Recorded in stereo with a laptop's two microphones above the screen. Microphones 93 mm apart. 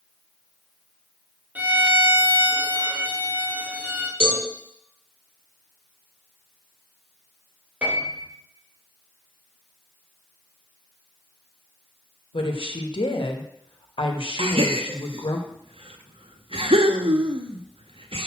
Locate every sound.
1.6 s a violin: 20° right (ahead or behind), 1.7 m
4.2 s a cowbell: 80° right, 2.5 m
7.8 s a piano: 15° right (ahead or behind), 2.5 m
12.3 s a woman speaking: 65° left (ahead or behind), 1.2 m
14.4 s a gasp: 85° right, 0.7 m